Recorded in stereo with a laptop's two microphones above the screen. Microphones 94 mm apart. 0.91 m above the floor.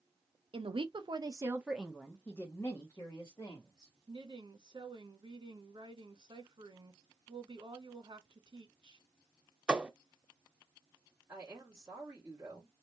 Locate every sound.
0.5 s a woman speaking: 75° right (ahead or behind), 0.8 m; by 3.9 s 45° left (ahead or behind), 1.8 m
4.1 s a woman speaking: 60° right (ahead or behind), 1.5 m
9.7 s a thud: 10° right (ahead or behind), 0.7 m
11.3 s a woman speaking: 10° right (ahead or behind), 1.7 m